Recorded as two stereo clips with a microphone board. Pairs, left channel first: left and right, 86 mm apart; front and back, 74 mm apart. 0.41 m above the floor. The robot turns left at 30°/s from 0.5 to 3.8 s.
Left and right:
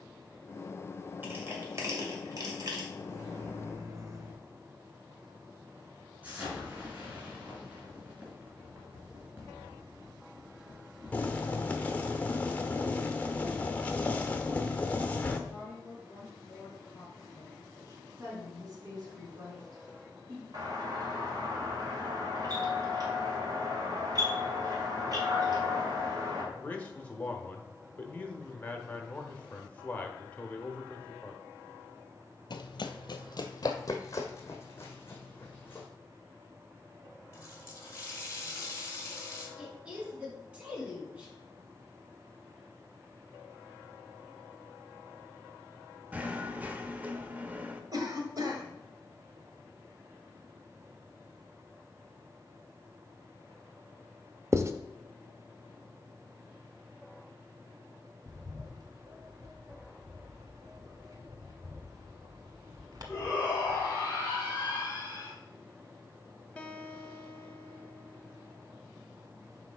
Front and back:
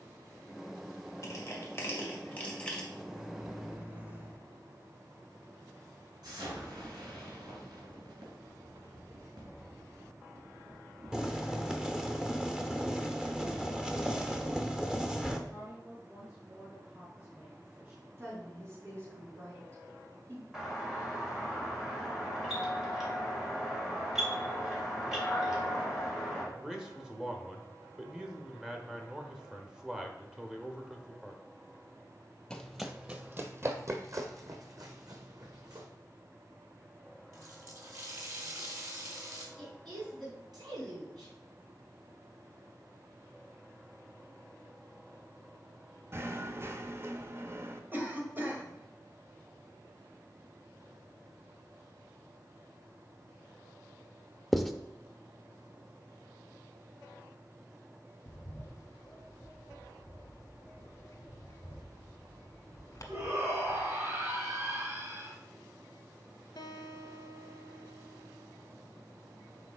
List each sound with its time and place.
1.2 s crushing: 25° right, 1.8 m; by 2.8 s 75° right, 1.8 m
2.9 s a microwave: 95° right, 1.2 m; by 4.4 s 120° right, 1.2 m
6.2 s an explosion: 160° right, 3 m
11.1 s boiling: 120° left, 0.8 m
15.5 s a woman speaking: 130° left, 1.8 m
18.2 s a woman speaking: 130° right, 4 m
20.5 s a doorbell: 95° right, 2 m
26.6 s a man speaking: 115° left, 0.9 m
32.5 s running footsteps: 80° left, 0.6 m; by 35.9 s 160° left, 2 m
37.3 s a running tap: 145° left, 1.6 m
39.6 s a woman speaking: 165° right, 4 m
46.1 s knocking: 150° right, 0.7 m
47.9 s a cough: 120° right, 1.9 m
54.5 s writing: 85° right, 0.5 m
58.3 s a bird: 45° right, 1.0 m
63.1 s a shout: 145° left, 2 m
66.6 s a guitar: 15° left, 0.8 m